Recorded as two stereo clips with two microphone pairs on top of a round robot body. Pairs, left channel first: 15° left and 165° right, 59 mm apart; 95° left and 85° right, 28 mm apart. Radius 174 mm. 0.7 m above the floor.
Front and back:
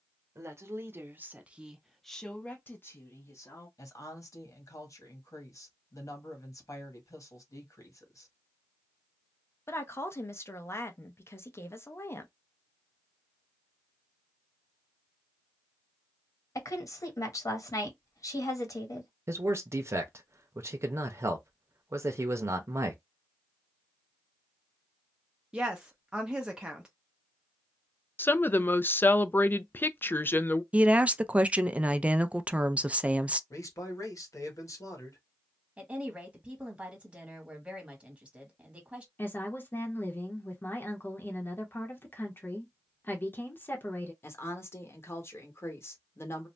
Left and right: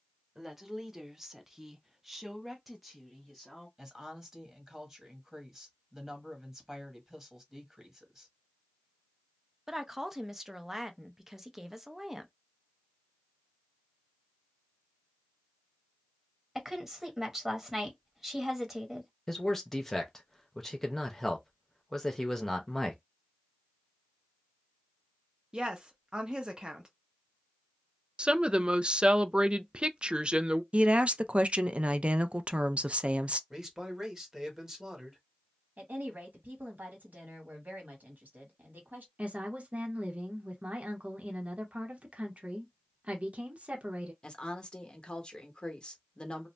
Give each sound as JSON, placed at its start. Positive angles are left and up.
{"t": 0.3, "sound": "a woman speaking", "azimuth_deg": -160, "distance_m": 1.2}
{"t": 3.8, "sound": "a woman speaking", "azimuth_deg": 0, "distance_m": 1.6}
{"t": 9.7, "sound": "a woman speaking", "azimuth_deg": 5, "distance_m": 0.9}
{"t": 16.6, "sound": "a woman speaking", "azimuth_deg": 0, "distance_m": 1.5}
{"t": 19.3, "sound": "a man speaking", "azimuth_deg": 170, "distance_m": 0.7}
{"t": 25.5, "sound": "a woman speaking", "azimuth_deg": -120, "distance_m": 0.9}
{"t": 28.2, "sound": "a woman speaking", "azimuth_deg": -30, "distance_m": 0.5}
{"t": 30.7, "sound": "a woman speaking", "azimuth_deg": -110, "distance_m": 0.6}
{"t": 33.5, "sound": "a man speaking", "azimuth_deg": -5, "distance_m": 1.5}
{"t": 35.8, "sound": "a woman speaking", "azimuth_deg": -95, "distance_m": 1.4}
{"t": 39.2, "sound": "a woman speaking", "azimuth_deg": -40, "distance_m": 0.9}
{"t": 44.2, "sound": "a woman speaking", "azimuth_deg": 55, "distance_m": 1.2}